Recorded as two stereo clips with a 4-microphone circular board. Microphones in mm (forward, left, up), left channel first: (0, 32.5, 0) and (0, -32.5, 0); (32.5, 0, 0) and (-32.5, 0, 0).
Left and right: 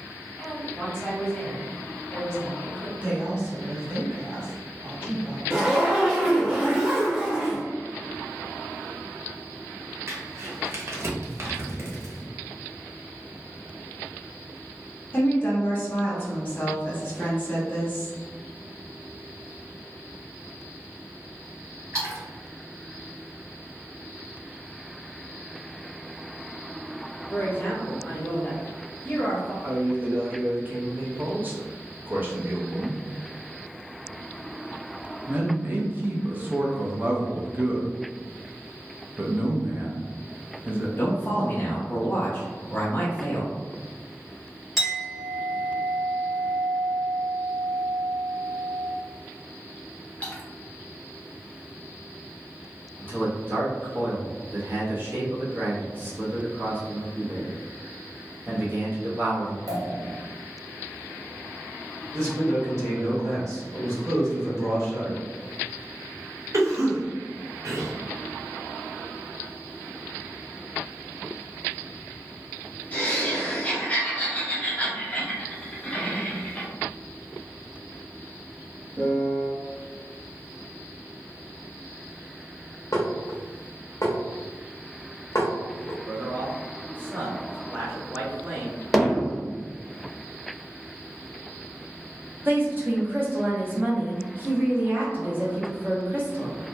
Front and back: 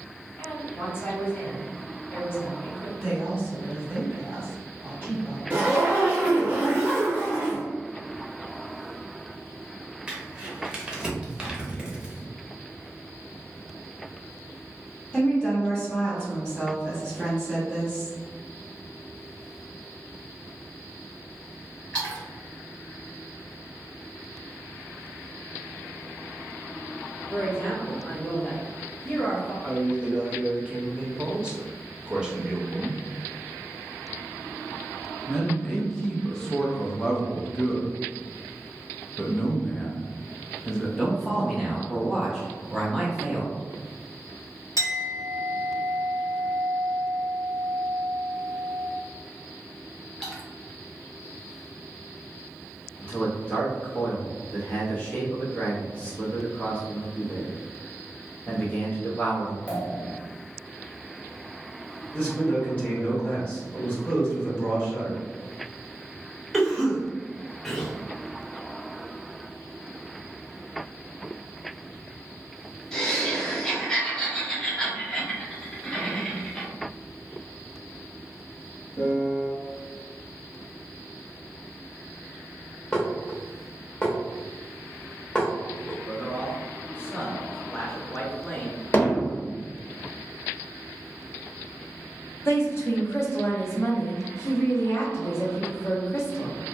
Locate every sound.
0.4 s a woman speaking: 10° left, 1.2 m
3.0 s a woman speaking: 140° right, 1.3 m
5.5 s a zipper: 155° right, 1.0 m
10.1 s crumpling: 110° right, 0.6 m
15.1 s a woman speaking: 70° left, 0.8 m
21.9 s a splash: 70° right, 1.9 m
27.3 s a man speaking: 40° left, 0.9 m
29.6 s a man speaking: 115° right, 0.6 m
35.3 s a man speaking: 70° right, 0.5 m
41.0 s a man speaking: 85° left, 0.5 m
44.8 s a clink: 5° right, 1.3 m
50.2 s a splash: 80° left, 0.7 m
53.0 s a man speaking: 60° right, 0.9 m
59.7 s a pop: 70° right, 0.7 m
62.1 s a man speaking: 65° right, 1.3 m
66.5 s a cough: 85° right, 0.7 m
72.9 s laughter: 70° left, 0.7 m
79.0 s a piano: 65° right, 1.0 m
82.9 s dishes clattering: 75° left, 0.7 m
86.1 s a man speaking: 45° right, 1.2 m
88.9 s hammering: 5° right, 0.5 m
92.5 s a woman speaking: 35° right, 0.8 m